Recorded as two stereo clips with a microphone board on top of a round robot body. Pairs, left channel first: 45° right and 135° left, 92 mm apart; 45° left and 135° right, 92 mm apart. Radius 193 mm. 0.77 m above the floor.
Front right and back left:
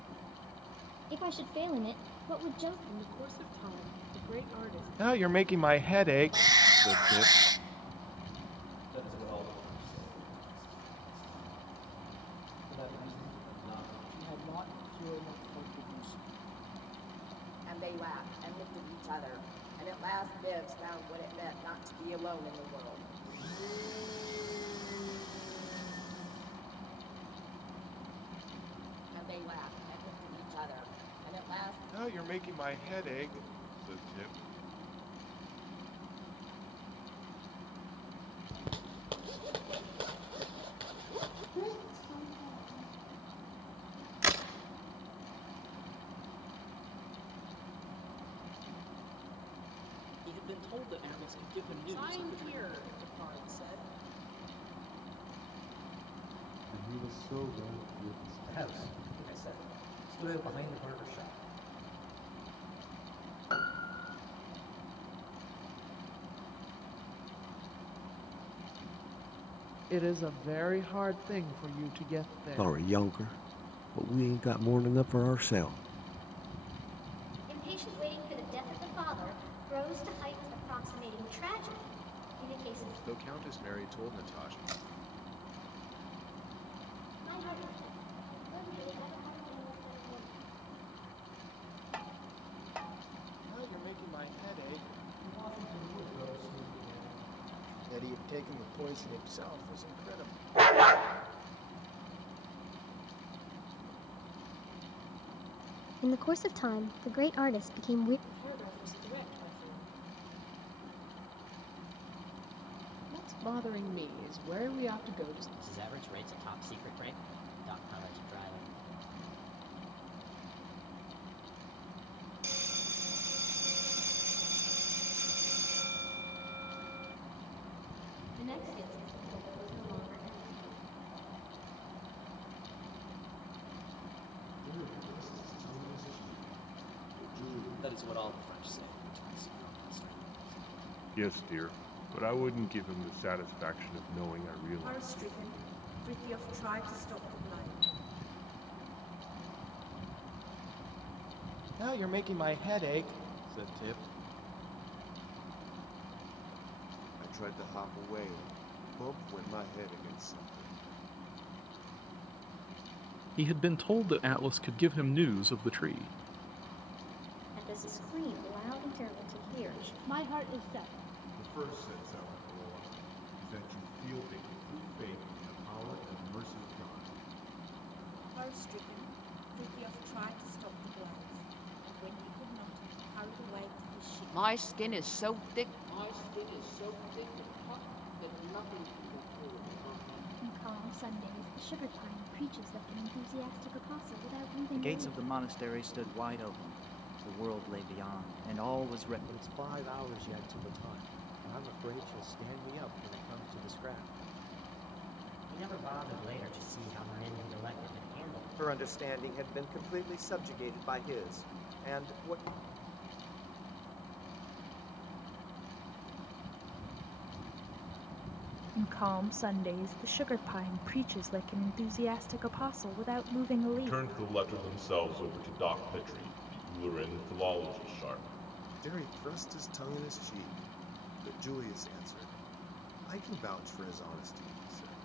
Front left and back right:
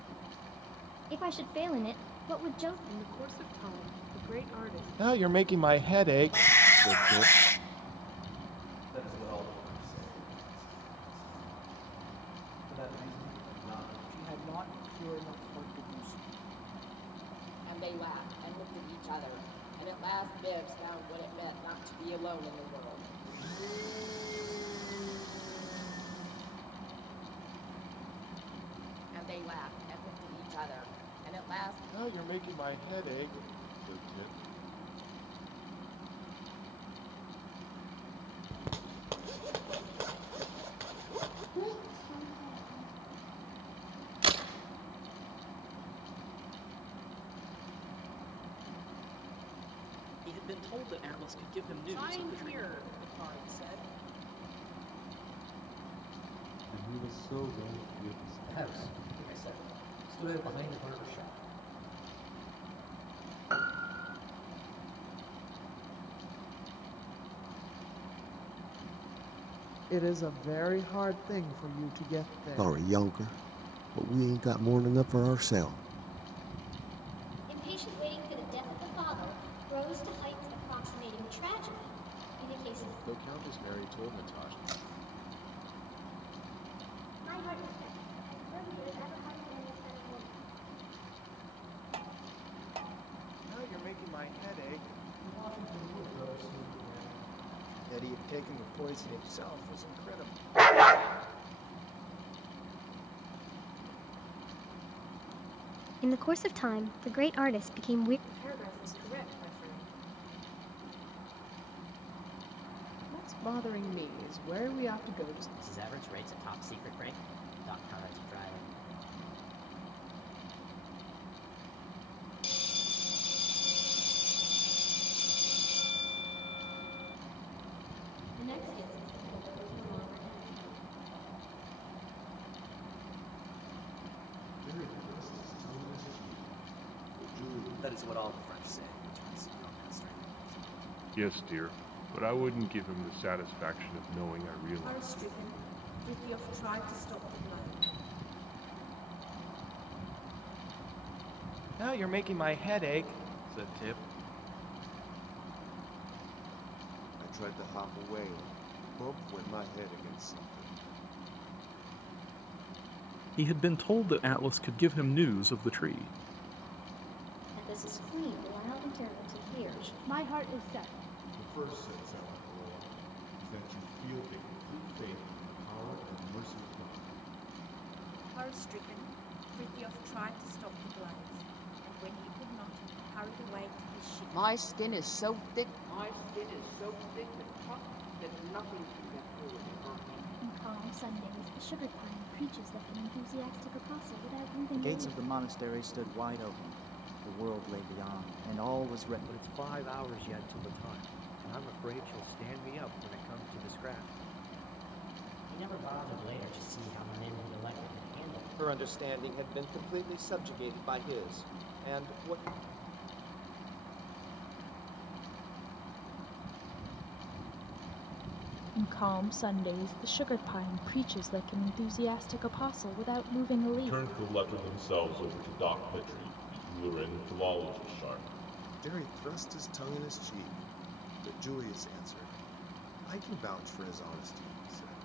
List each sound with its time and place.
1.1 s a woman speaking: 150° left, 1.1 m
2.9 s a woman speaking: 150° left, 3 m
5.0 s a man speaking: 150° right, 0.6 m
6.3 s a shout: 105° left, 0.8 m
8.9 s a man speaking: 10° right, 6 m
14.1 s a man speaking: 20° right, 2.5 m
17.7 s a woman speaking: 75° left, 3 m
23.2 s a blender: straight ahead, 1.2 m
29.1 s a woman speaking: 140° left, 1.7 m
31.9 s a man speaking: 45° left, 1.7 m
38.5 s a zipper: 165° left, 0.6 m
41.5 s a child speaking: 5° left, 1.8 m
44.2 s a crack: 160° right, 1.4 m
50.2 s a man speaking: 140° left, 2.5 m
51.9 s a woman speaking: 160° left, 3.5 m
56.7 s a man speaking: 90° left, 2.5 m
58.5 s a man speaking: 15° left, 5 m
63.5 s a piano: 80° right, 0.8 m
69.9 s a woman speaking: 65° left, 1.1 m
72.6 s a man speaking: 105° right, 0.6 m
77.5 s a woman speaking: 60° left, 5 m
83.0 s a man speaking: 45° left, 1.7 m
84.7 s a crack: straight behind, 2.5 m
87.2 s a woman speaking: 10° right, 5 m
91.9 s tapping: 145° right, 0.8 m
93.5 s a man speaking: 15° right, 1.6 m
95.2 s a man speaking: 15° left, 9.5 m
97.9 s a man speaking: 95° left, 1.6 m
100.5 s a dog barking: 140° left, 1.4 m
106.0 s a woman speaking: 35° right, 0.6 m
108.3 s a woman speaking: 10° right, 4.5 m
113.1 s a woman speaking: 95° left, 2.0 m
115.6 s a man speaking: 105° left, 3 m
122.4 s a bell: 70° left, 0.5 m
128.4 s a woman speaking: 50° left, 7 m
134.6 s a man speaking: straight ahead, 8.5 m
137.8 s a man speaking: 15° right, 2 m
141.2 s a man speaking: 80° right, 1.1 m
144.8 s a woman speaking: 80° left, 8 m
147.8 s a chime: 35° right, 0.7 m
151.8 s a man speaking: 150° left, 1.5 m
157.2 s a man speaking: 5° left, 1.4 m
163.4 s a man speaking: 80° left, 0.6 m
167.6 s a woman speaking: 25° left, 3.5 m
170.1 s a woman speaking: 170° left, 1.1 m
171.4 s a man speaking: 65° left, 9 m
178.3 s a woman speaking: 145° left, 2.5 m
184.3 s a woman speaking: 30° left, 0.8 m
185.9 s a woman speaking: 25° right, 4 m
190.4 s a woman speaking: 170° left, 1.7 m
194.8 s a man speaking: 150° right, 1.3 m
199.3 s a man speaking: 115° left, 1.5 m
205.5 s a man speaking: 65° left, 7.5 m
208.6 s a man speaking: 105° right, 1.2 m
212.5 s a thud: 20° right, 1.4 m
218.8 s a woman speaking: 75° left, 0.8 m
223.7 s a man speaking: 45° left, 4 m
228.8 s a man speaking: 5° left, 1.5 m